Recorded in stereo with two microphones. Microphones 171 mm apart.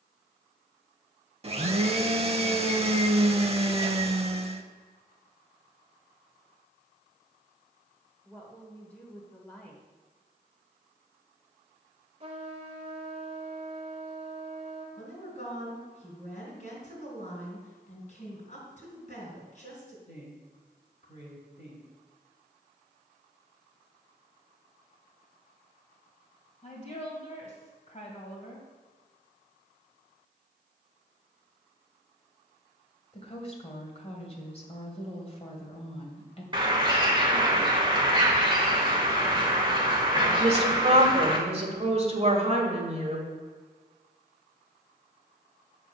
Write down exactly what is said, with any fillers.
What will you do with the light? When they were gone, he ran again to the line and came up to the bed just Think, pray, think. My dear old nurse, cried Oliver. The Coast Guard cottages are a little farther on, and Mister Cochrane is opposed to our hiring you.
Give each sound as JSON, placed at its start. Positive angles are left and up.
{"t": 1.4, "sound": "a blender", "side_deg": -35, "distance_m": 0.6}
{"t": 8.2, "sound": "a woman speaking", "side_deg": 10, "distance_m": 1.5}
{"t": 12.2, "sound": "a trumpet", "side_deg": -40, "distance_m": 1.4}
{"t": 15.0, "sound": "a woman speaking", "side_deg": 45, "distance_m": 4.0}
{"t": 20.1, "sound": "a woman speaking", "side_deg": 45, "distance_m": 1.8}
{"t": 26.6, "sound": "a woman speaking", "side_deg": 45, "distance_m": 2.0}
{"t": 33.1, "sound": "a woman speaking", "side_deg": 40, "distance_m": 1.9}
{"t": 36.5, "sound": "a bird", "side_deg": -30, "distance_m": 1.5}
{"t": 40.4, "sound": "a woman speaking", "side_deg": -40, "distance_m": 1.7}